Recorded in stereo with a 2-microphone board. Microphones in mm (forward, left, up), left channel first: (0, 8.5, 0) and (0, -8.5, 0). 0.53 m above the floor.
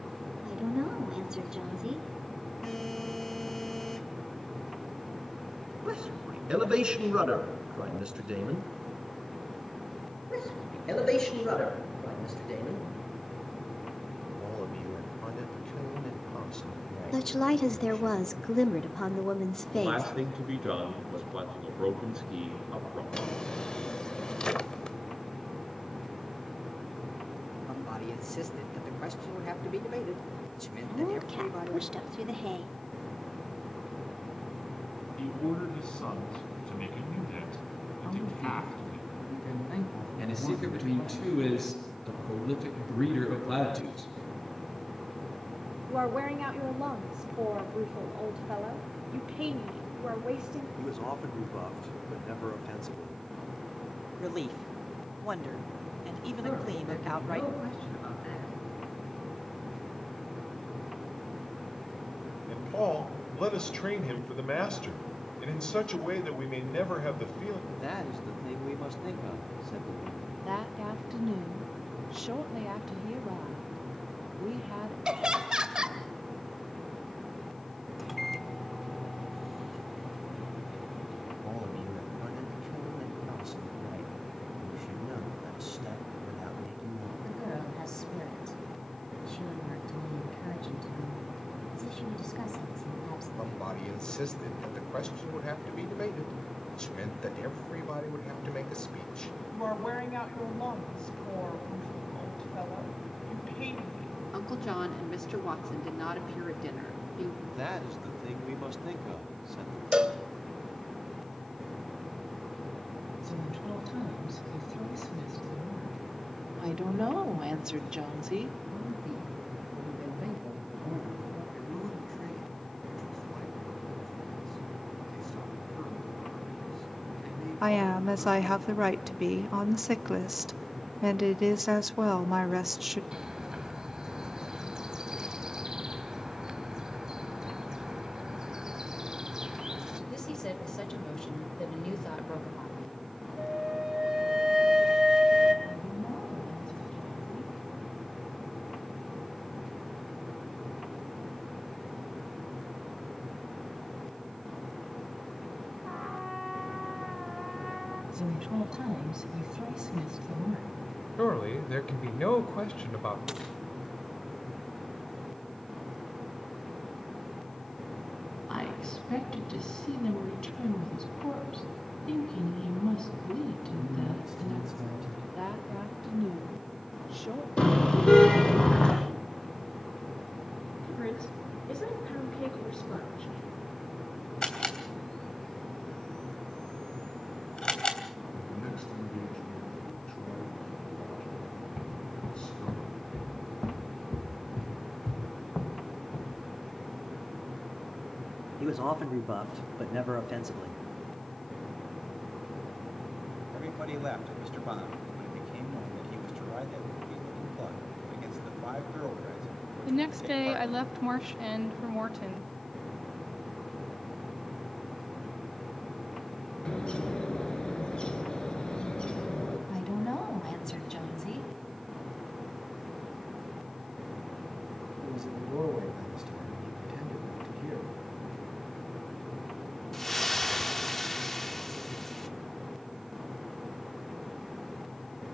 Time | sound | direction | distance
0.4 | a woman speaking | 45° right (ahead or behind) | 6 m
2.6 | a phone buzzing | 25° left (ahead or behind) | 1.5 m
5.8 | a man speaking | 65° right (ahead or behind) | 4.5 m
10.3 | a man speaking | 35° left (ahead or behind) | 9 m
14.4 | a man speaking | 45° left (ahead or behind) | 2.5 m
17.1 | a woman speaking | 30° left (ahead or behind) | 0.7 m
19.7 | a man speaking | 40° right (ahead or behind) | 6 m
23.1 | a drawer | 55° left (ahead or behind) | 0.7 m
27.7 | a man speaking | 25° left (ahead or behind) | 1.4 m
30.8 | a woman speaking | 30° right (ahead or behind) | 1.2 m
35.2 | a man speaking | 70° left (ahead or behind) | 4.5 m
38.0 | a man speaking | 70° left (ahead or behind) | 3.5 m
40.2 | a man speaking | 30° left (ahead or behind) | 5 m
45.9 | a woman speaking | 50° right (ahead or behind) | 0.9 m
50.8 | a man speaking | 35° left (ahead or behind) | 1.0 m
54.2 | a man speaking | 10° right (ahead or behind) | 0.7 m
56.4 | a man speaking | 75° left (ahead or behind) | 7.5 m
62.5 | a man speaking | 55° left (ahead or behind) | 2.5 m
67.7 | a man speaking | 25° left (ahead or behind) | 1.2 m
70.5 | a woman speaking | 15° right (ahead or behind) | 0.7 m
75.0 | laughter | 60° right (ahead or behind) | 2.5 m
78.0 | a microwave | 5° right (ahead or behind) | 1.2 m
81.4 | a man speaking | 20° right (ahead or behind) | 4 m
87.2 | a woman speaking | 35° left (ahead or behind) | 3 m
93.4 | a man speaking | 55° left (ahead or behind) | 1.9 m
99.5 | a woman speaking | 55° left (ahead or behind) | 3 m
104.3 | a woman speaking | 30° left (ahead or behind) | 1.6 m
107.5 | a man speaking | 20° right (ahead or behind) | 1.2 m
109.9 | a cowbell | 75° right (ahead or behind) | 1.4 m
113.2 | a woman speaking | 15° left (ahead or behind) | 8.5 m
116.6 | a woman speaking | 45° right (ahead or behind) | 1.5 m
118.7 | a man speaking | 15° right (ahead or behind) | 9.5 m
121.5 | a man speaking | 20° left (ahead or behind) | 4 m
127.6 | a woman speaking | 10° right (ahead or behind) | 0.7 m
133.1 | a bird | 50° right (ahead or behind) | 2 m
140.1 | a woman speaking | 40° left (ahead or behind) | 2 m
143.4 | a flute | 35° right (ahead or behind) | 3 m
145.6 | a woman speaking | 75° left (ahead or behind) | 5 m
155.8 | a trumpet | 10° right (ahead or behind) | 2.5 m
158.1 | a woman speaking | 50° right (ahead or behind) | 3.5 m
161.2 | a man speaking | 70° left (ahead or behind) | 1.6 m
163.3 | a dropped coin | 35° right (ahead or behind) | 6.5 m
168.5 | a woman speaking | 50° left (ahead or behind) | 5.5 m
173.7 | a man speaking | 35° right (ahead or behind) | 4.5 m
175.3 | a woman speaking | centre (ahead or behind) | 1.0 m
177.6 | a car horn | 70° left (ahead or behind) | 8.5 m
180.8 | a woman speaking | 60° left (ahead or behind) | 7 m
184.4 | a camera shutter | 70° left (ahead or behind) | 3 m
188.3 | a man speaking | 80° left | 6.5 m
191.8 | footsteps | 10° right (ahead or behind) | 3.5 m
198.6 | a man speaking | 20° right (ahead or behind) | 1.2 m
203.5 | a man speaking | 35° right (ahead or behind) | 2.5 m
209.9 | a woman speaking | 20° right (ahead or behind) | 0.7 m
216.7 | a bird | 75° left (ahead or behind) | 1.8 m
219.7 | a woman speaking | 35° left (ahead or behind) | 3.5 m
225.0 | a man speaking | 40° right (ahead or behind) | 3.5 m
229.9 | a splash | 25° left (ahead or behind) | 1.6 m